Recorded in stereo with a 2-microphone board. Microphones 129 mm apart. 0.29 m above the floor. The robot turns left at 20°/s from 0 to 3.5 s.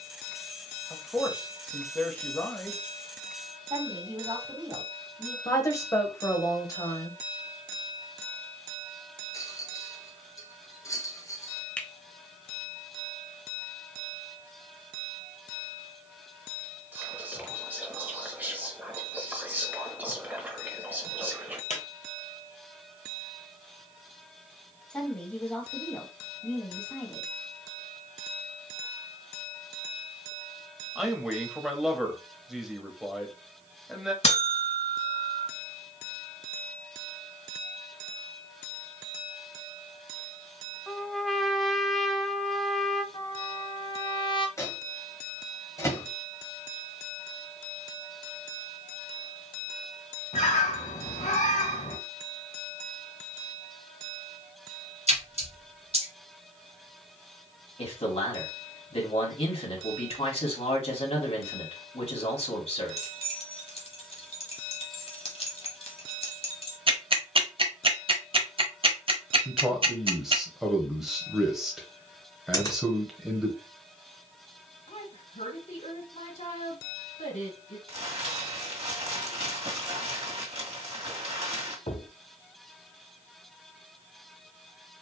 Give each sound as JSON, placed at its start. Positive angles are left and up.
{"t": 0.9, "sound": "a man speaking", "side_deg": 0, "distance_m": 1.1}
{"t": 3.7, "sound": "a woman speaking", "side_deg": -45, "distance_m": 2.0}
{"t": 5.5, "sound": "a woman speaking", "side_deg": 25, "distance_m": 1.1}
{"t": 9.3, "sound": "a rattle", "side_deg": 25, "distance_m": 1.1}
{"t": 11.8, "sound": "a finger snap", "side_deg": 10, "distance_m": 0.7}
{"t": 16.9, "sound": "whispering", "side_deg": -15, "distance_m": 0.9}
{"t": 21.7, "sound": "a squeak", "side_deg": 70, "distance_m": 0.8}
{"t": 24.9, "sound": "a woman speaking", "side_deg": 5, "distance_m": 1.7}
{"t": 30.9, "sound": "a man speaking", "side_deg": -5, "distance_m": 1.1}
{"t": 34.2, "sound": "a buzzer", "side_deg": 55, "distance_m": 2.5}
{"t": 40.9, "sound": "a trumpet", "side_deg": 0, "distance_m": 0.7}
{"t": 43.1, "sound": "a trumpet", "side_deg": 40, "distance_m": 0.6}
{"t": 44.6, "sound": "a microwave", "side_deg": 25, "distance_m": 1.3}
{"t": 50.3, "sound": "a bird", "side_deg": 65, "distance_m": 1.0}
{"t": 55.1, "sound": "a splash", "side_deg": -55, "distance_m": 1.1}
{"t": 57.8, "sound": "a man speaking", "side_deg": 55, "distance_m": 2.0}
{"t": 63.0, "sound": "keys jangling", "side_deg": 50, "distance_m": 1.1}
{"t": 66.9, "sound": "ticking", "side_deg": -45, "distance_m": 0.8}
{"t": 69.5, "sound": "a man speaking", "side_deg": -5, "distance_m": 1.0}
{"t": 72.5, "sound": "a finger snap", "side_deg": 30, "distance_m": 2.5}
{"t": 74.9, "sound": "a woman speaking", "side_deg": 65, "distance_m": 2.5}
{"t": 77.9, "sound": "crumpling", "side_deg": -55, "distance_m": 2.0}
{"t": 81.9, "sound": "a thud", "side_deg": 55, "distance_m": 1.3}